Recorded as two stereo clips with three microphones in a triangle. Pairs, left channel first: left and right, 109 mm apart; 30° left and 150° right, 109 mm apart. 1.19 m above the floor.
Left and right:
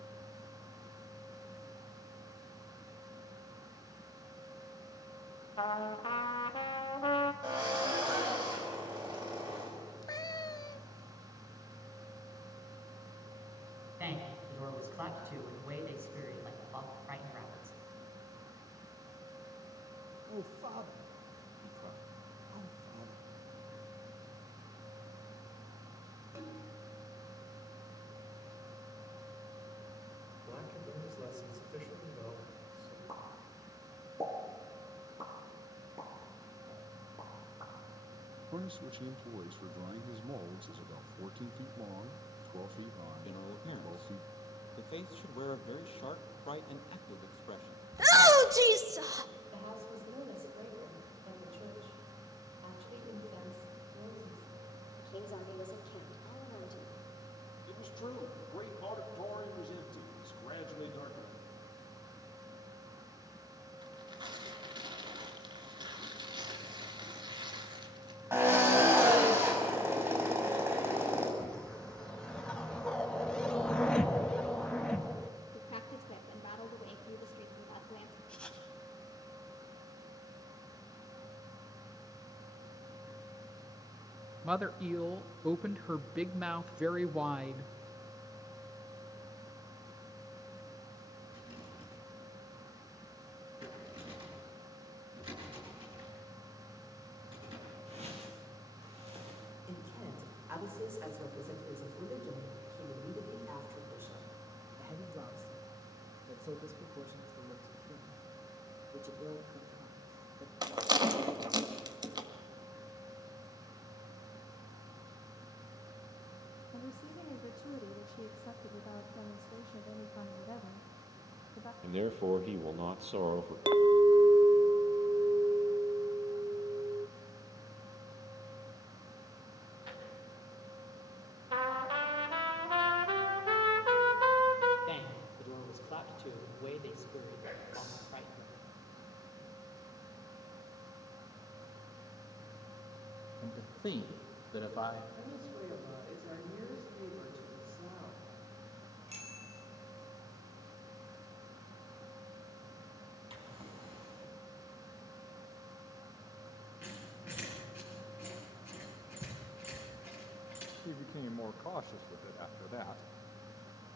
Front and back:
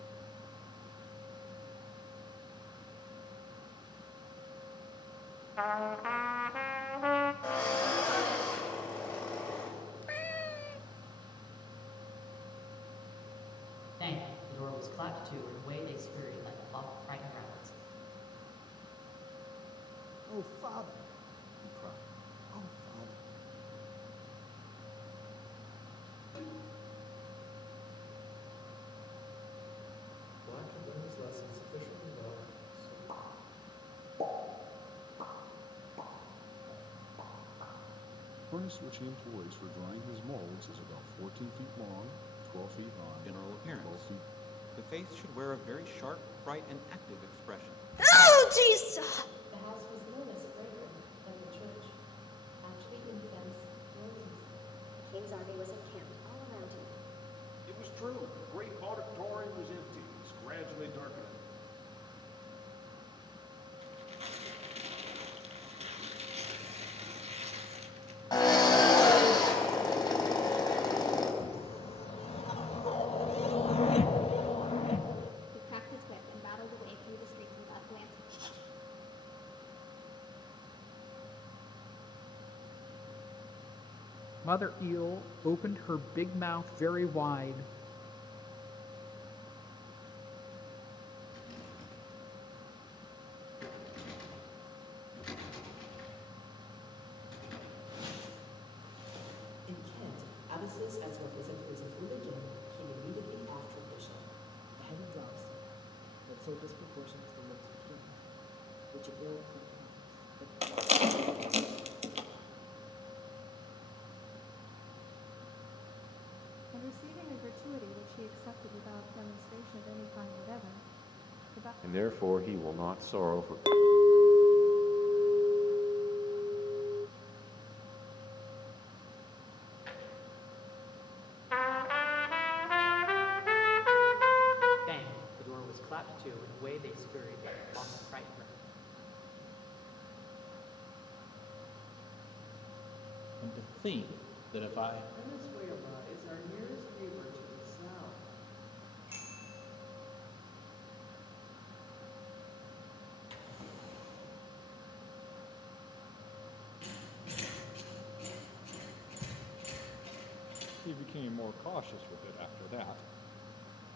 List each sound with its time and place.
5.6 s a trumpet: 130° left, 1.3 m
7.4 s a drill: 45° right, 7 m
9.8 s a cat meowing: 90° left, 0.5 m
14.0 s a man speaking: 25° right, 5 m
20.3 s a man speaking: 95° right, 1.3 m
26.4 s a snare drum: 30° right, 6 m
30.5 s a man speaking: 10° right, 3.5 m
33.1 s a pop: 145° right, 3.5 m
38.5 s a man speaking: 125° right, 0.9 m
43.2 s a man speaking: 120° left, 1.2 m
47.9 s a shout: 35° right, 1.0 m
49.5 s a woman speaking: 120° right, 6 m
55.0 s a woman speaking: 140° left, 3 m
57.7 s a man speaking: 135° left, 2.5 m
63.8 s tearing paper: 135° right, 2 m
68.3 s a drill: 25° right, 5.5 m
71.4 s a whoosh: 5° left, 1.5 m
75.5 s a woman speaking: 70° left, 2.0 m
78.3 s writing: 170° left, 2 m
84.4 s a woman speaking: 15° right, 0.6 m
91.3 s a rattle: 50° right, 9 m
97.9 s footsteps: 105° right, 6 m; by 99.4 s 115° right, 6.5 m
99.7 s a woman speaking: 160° right, 4 m
104.8 s a man speaking: 155° right, 1.4 m
110.6 s a rattle: 140° right, 1.6 m
116.7 s a woman speaking: 145° left, 1.2 m
121.8 s a man speaking: 85° right, 0.9 m
123.7 s a clink: 120° right, 0.5 m
129.9 s a drawer: 50° right, 5 m
131.5 s a trumpet: 55° right, 2 m
134.9 s a man speaking: 110° left, 3 m
137.4 s whispering: 155° right, 4 m
143.4 s a man speaking: 40° left, 1.5 m
145.1 s a woman speaking: 50° right, 3.5 m
149.1 s a bicycle bell: 80° right, 4 m
153.3 s a drawer: 125° right, 4.5 m
156.8 s a squeak: 160° right, 6 m
160.8 s a man speaking: 35° left, 0.7 m